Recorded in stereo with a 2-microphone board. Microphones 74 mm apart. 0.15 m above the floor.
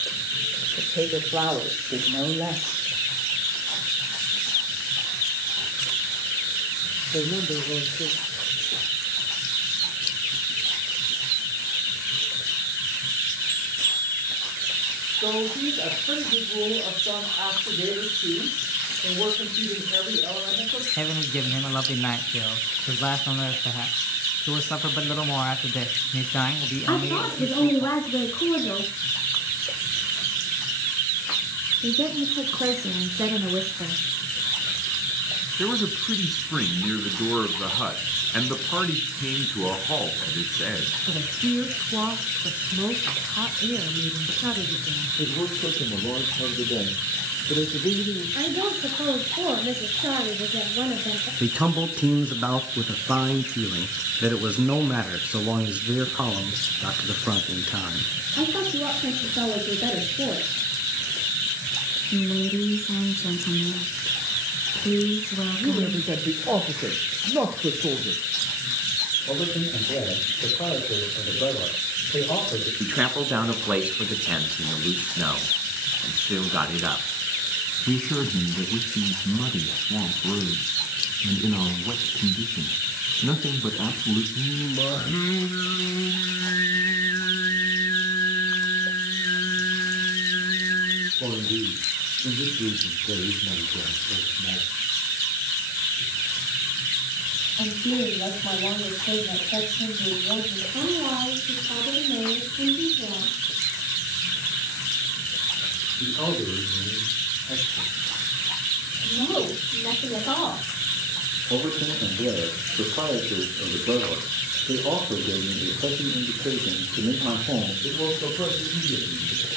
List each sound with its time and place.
0.8 s a woman speaking: 35° right (ahead or behind), 3.5 m; by 2.9 s 20° right (ahead or behind), 2.5 m
7.1 s a man speaking: 65° left (ahead or behind), 5.5 m
13.5 s a bell: 35° left (ahead or behind), 2 m
15.2 s a woman speaking: 55° right (ahead or behind), 7 m
21.0 s a man speaking: 20° left (ahead or behind), 1.0 m
26.9 s a woman speaking: 40° left (ahead or behind), 2 m
31.8 s a woman speaking: 45° right (ahead or behind), 1.7 m
35.6 s a man speaking: centre (ahead or behind), 1.7 m
41.1 s a woman speaking: 20° right (ahead or behind), 1.7 m
45.2 s a man speaking: 70° left (ahead or behind), 3 m
48.4 s a woman speaking: 55° right (ahead or behind), 2.5 m
51.4 s a man speaking: 20° right (ahead or behind), 1.2 m
58.4 s a woman speaking: 35° right (ahead or behind), 3 m
62.1 s a woman speaking: 35° left (ahead or behind), 1.6 m
65.6 s a man speaking: 35° right (ahead or behind), 2.5 m
69.3 s a man speaking: 70° left (ahead or behind), 4.5 m
72.8 s a man speaking: 20° right (ahead or behind), 1.7 m
77.9 s a man speaking: 5° left (ahead or behind), 1.5 m
84.3 s singing: 50° left (ahead or behind), 0.9 m
91.2 s a man speaking: 75° right (ahead or behind), 4.5 m
97.6 s a woman speaking: 45° left (ahead or behind), 5.5 m
100.7 s a woman speaking: 75° right (ahead or behind), 5.5 m
106.0 s a man speaking: 5° left (ahead or behind), 7 m
109.0 s a woman speaking: 20° left (ahead or behind), 7.5 m
111.5 s a man speaking: 65° right (ahead or behind), 4.5 m
117.8 s a man speaking: 30° left (ahead or behind), 6.5 m